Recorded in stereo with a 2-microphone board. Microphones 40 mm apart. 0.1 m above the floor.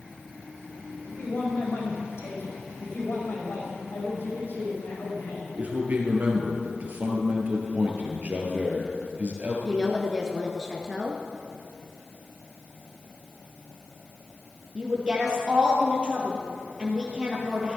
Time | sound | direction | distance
1.1 | a man speaking | 65° left (ahead or behind) | 5.5 m
5.5 | a man speaking | 40° right (ahead or behind) | 2.5 m
9.7 | a woman speaking | 15° left (ahead or behind) | 1.4 m
14.8 | a woman speaking | 20° right (ahead or behind) | 2.5 m